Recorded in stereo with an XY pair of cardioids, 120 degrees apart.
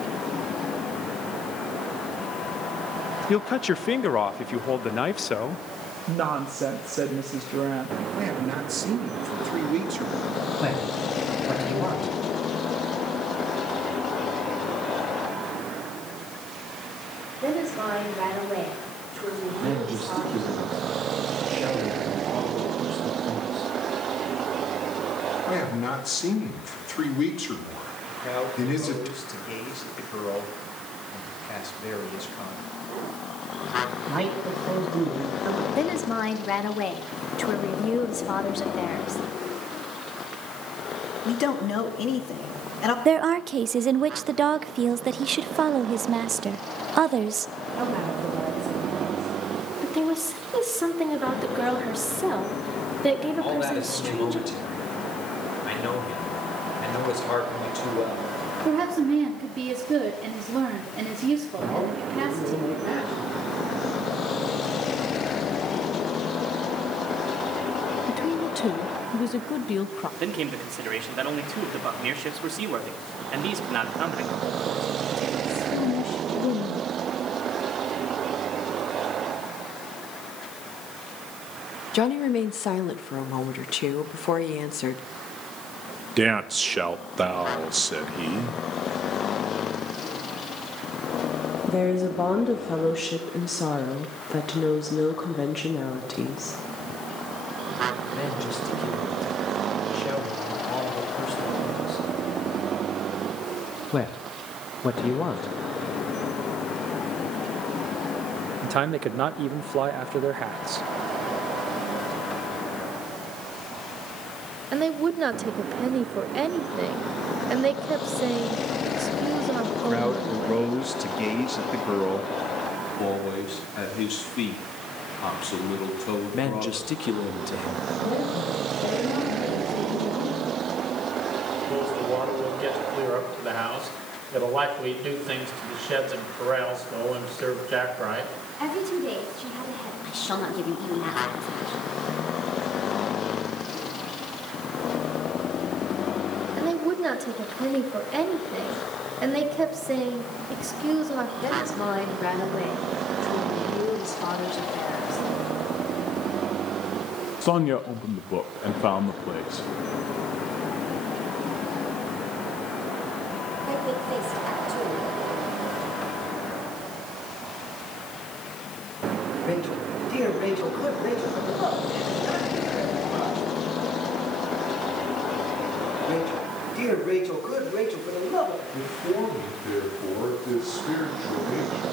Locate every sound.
3.3 s a man speaking: 45° left, 0.5 m
6.1 s a woman speaking: 50° right, 1.3 m
8.2 s a man speaking: 45° right, 2.5 m
10.6 s a man speaking: 30° left, 6 m
17.4 s a woman speaking: 10° right, 5 m
19.6 s a man speaking: 35° right, 3 m
25.5 s a man speaking: 50° left, 3 m
28.1 s a man speaking: 45° left, 4 m
34.1 s a man speaking: 5° right, 5.5 m
35.8 s a woman speaking: 50° left, 1.5 m
41.2 s a man speaking: 65° left, 1.9 m
43.0 s a woman speaking: 45° right, 0.6 m
47.8 s a woman speaking: 25° right, 7 m
49.8 s a woman speaking: straight ahead, 2.5 m
53.4 s a man speaking: 65° left, 4 m
58.6 s a woman speaking: 40° right, 2.0 m
61.6 s a man speaking: 15° left, 7.5 m
68.1 s a woman speaking: 45° left, 0.9 m
70.2 s a man speaking: 50° right, 2 m
75.5 s a woman speaking: 70° left, 1.1 m
81.9 s a woman speaking: 65° left, 0.9 m
86.2 s a man speaking: 25° right, 0.8 m
91.7 s a woman speaking: 30° left, 1.4 m
98.1 s a man speaking: 40° left, 4 m
103.9 s a man speaking: 30° left, 0.9 m
108.6 s a man speaking: 60° right, 0.5 m
114.7 s a woman speaking: 40° right, 0.7 m
119.7 s a man speaking: 15° left, 1.1 m
123.0 s a man speaking: 70° left, 3 m
126.3 s a man speaking: 60° left, 1.6 m
128.0 s a woman speaking: 65° left, 9 m
131.7 s a man speaking: 20° right, 7.5 m
138.6 s a woman speaking: 15° left, 10 m
140.0 s a woman speaking: 55° left, 1.8 m
146.6 s a woman speaking: 20° right, 3 m
151.4 s a woman speaking: 55° left, 3 m
157.4 s a man speaking: 65° left, 0.5 m
163.6 s a woman speaking: 10° left, 8.5 m
169.4 s a man speaking: 45° left, 9.5 m
176.1 s a man speaking: 40° left, 8 m
178.7 s a man speaking: 25° left, 6 m